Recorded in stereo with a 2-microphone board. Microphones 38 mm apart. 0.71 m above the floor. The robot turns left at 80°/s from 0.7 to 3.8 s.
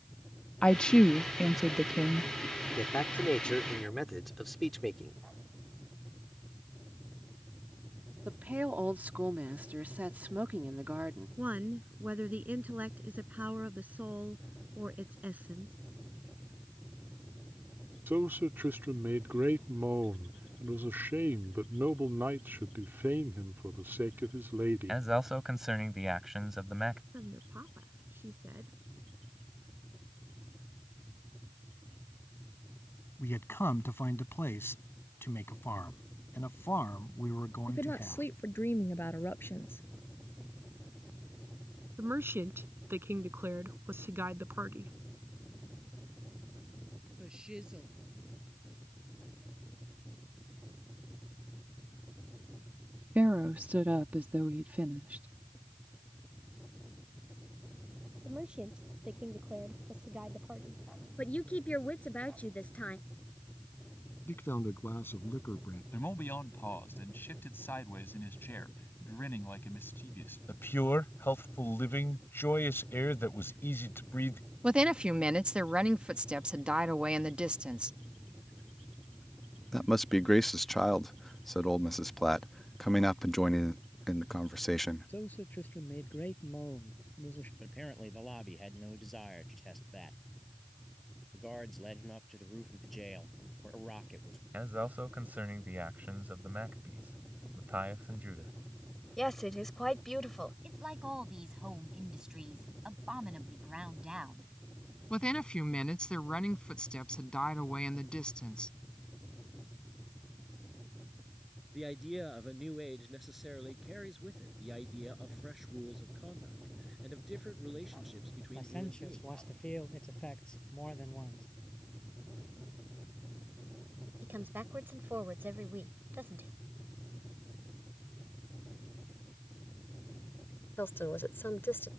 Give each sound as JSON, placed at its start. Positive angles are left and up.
{"t": 0.6, "sound": "a woman speaking", "side_deg": 30}
{"t": 2.8, "sound": "a man speaking", "azimuth_deg": 90}
{"t": 8.2, "sound": "a woman speaking", "side_deg": -45}
{"t": 11.4, "sound": "a woman speaking", "side_deg": -45}
{"t": 18.1, "sound": "a man speaking", "side_deg": -65}
{"t": 24.9, "sound": "a man speaking", "side_deg": -5}
{"t": 27.1, "sound": "a woman speaking", "side_deg": -75}
{"t": 33.2, "sound": "a man speaking", "side_deg": 80}
{"t": 37.7, "sound": "a woman speaking", "side_deg": 70}
{"t": 42.0, "sound": "a woman speaking", "side_deg": -80}
{"t": 47.2, "sound": "a woman speaking", "side_deg": -20}
{"t": 53.1, "sound": "a woman speaking", "side_deg": -45}
{"t": 58.2, "sound": "a woman speaking", "side_deg": -20}
{"t": 61.2, "sound": "a woman speaking", "side_deg": 35}
{"t": 64.3, "sound": "a man speaking", "side_deg": 70}
{"t": 65.9, "sound": "a man speaking", "side_deg": 65}
{"t": 70.5, "sound": "a man speaking", "side_deg": 80}
{"t": 74.6, "sound": "a woman speaking", "side_deg": -25}
{"t": 79.7, "sound": "a man speaking", "side_deg": 5}
{"t": 85.1, "sound": "a man speaking", "side_deg": 45}
{"t": 87.6, "sound": "a man speaking", "side_deg": 5}
{"t": 94.5, "sound": "a man speaking", "side_deg": -45}
{"t": 99.2, "sound": "a woman speaking", "side_deg": 10}
{"t": 100.6, "sound": "a woman speaking", "side_deg": -20}
{"t": 105.1, "sound": "a woman speaking", "side_deg": 25}
{"t": 111.7, "sound": "a man speaking", "side_deg": -5}
{"t": 118.5, "sound": "a man speaking", "side_deg": 20}
{"t": 124.2, "sound": "a woman speaking", "side_deg": -60}
{"t": 130.8, "sound": "a woman speaking", "side_deg": 70}